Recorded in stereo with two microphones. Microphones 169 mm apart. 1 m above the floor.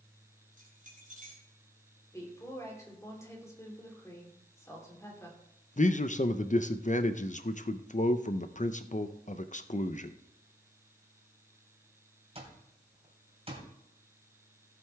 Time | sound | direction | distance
0.6 | keys jangling | 50° right (ahead or behind) | 4 m
2.1 | a woman speaking | 20° left (ahead or behind) | 3.5 m
5.8 | a man speaking | 45° left (ahead or behind) | 0.6 m
12.3 | an alarm clock | 35° right (ahead or behind) | 2 m